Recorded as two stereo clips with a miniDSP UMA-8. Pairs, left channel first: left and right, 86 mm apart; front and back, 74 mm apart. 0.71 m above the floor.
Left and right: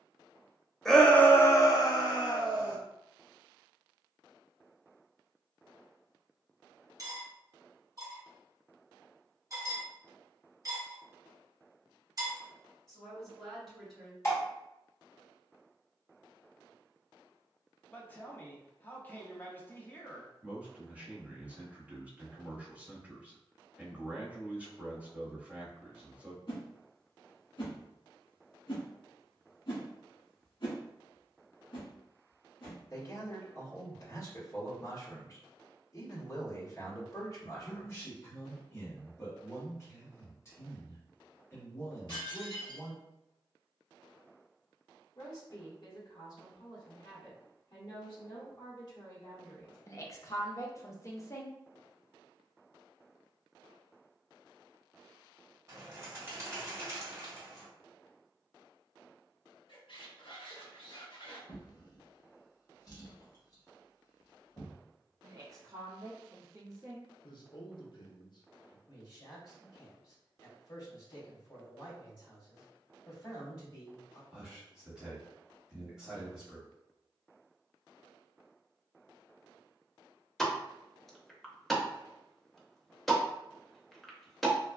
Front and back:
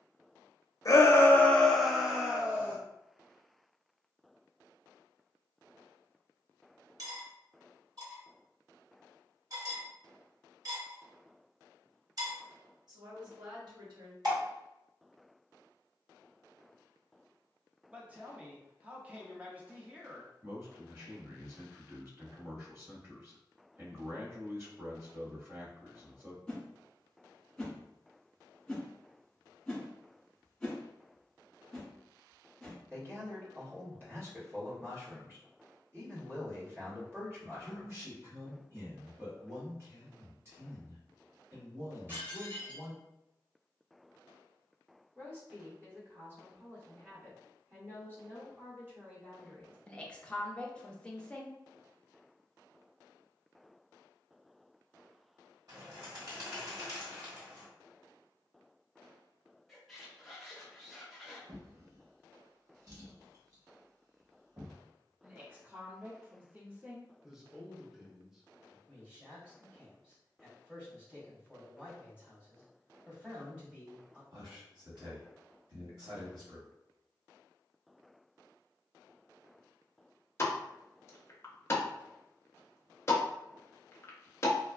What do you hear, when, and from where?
0.8 s a shout: 5° left, 0.6 m; by 2.8 s 115° left, 1.0 m
7.0 s cutlery clinking: 140° right, 0.9 m
12.9 s a woman speaking: 175° left, 1.2 m
14.2 s dripping: 145° left, 1.9 m
17.9 s a man speaking: 130° left, 0.7 m
20.4 s a man speaking: 155° right, 1.1 m
26.5 s a whoosh: 85° left, 1.4 m
32.9 s a man speaking: 130° left, 1.6 m
37.6 s a man speaking: 140° left, 1.6 m
42.1 s dishes clattering: 120° left, 1.9 m
45.1 s a woman speaking: 125° left, 1.7 m
49.9 s a woman speaking: 70° left, 0.6 m
55.7 s a bird: 145° right, 1.4 m
59.7 s a squeak: 90° left, 0.8 m
61.5 s a drawer: 140° left, 0.9 m
65.2 s a woman speaking: 125° right, 1.3 m
67.2 s a man speaking: 95° left, 0.7 m
68.9 s a man speaking: 110° left, 1.7 m
74.3 s a man speaking: 175° right, 1.5 m
80.4 s a pop: 5° left, 0.6 m